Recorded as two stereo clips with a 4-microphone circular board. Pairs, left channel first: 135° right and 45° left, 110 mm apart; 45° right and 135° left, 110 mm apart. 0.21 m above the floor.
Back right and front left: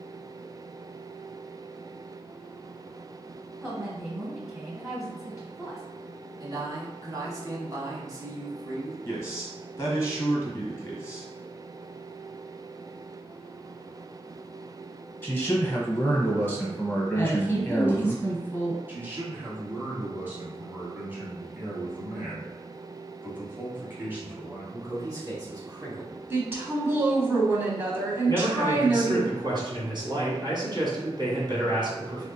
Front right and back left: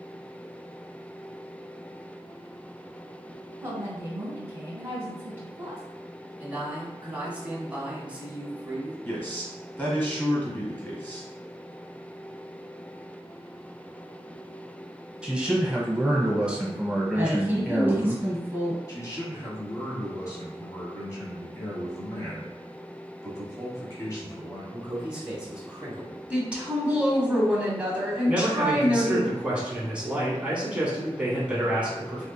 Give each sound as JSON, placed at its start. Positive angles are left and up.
{"t": 3.6, "sound": "a woman speaking", "azimuth_deg": 120, "distance_m": 1.1}
{"t": 6.4, "sound": "a man speaking", "azimuth_deg": 70, "distance_m": 1.2}
{"t": 9.1, "sound": "a man speaking", "azimuth_deg": -100, "distance_m": 1.2}
{"t": 15.2, "sound": "a man speaking", "azimuth_deg": -160, "distance_m": 1.0}
{"t": 17.1, "sound": "a woman speaking", "azimuth_deg": -175, "distance_m": 1.1}
{"t": 18.9, "sound": "a man speaking", "azimuth_deg": -15, "distance_m": 1.5}
{"t": 24.7, "sound": "a man speaking", "azimuth_deg": 60, "distance_m": 1.8}
{"t": 26.3, "sound": "a woman speaking", "azimuth_deg": 75, "distance_m": 1.0}
{"t": 28.3, "sound": "a man speaking", "azimuth_deg": 60, "distance_m": 1.6}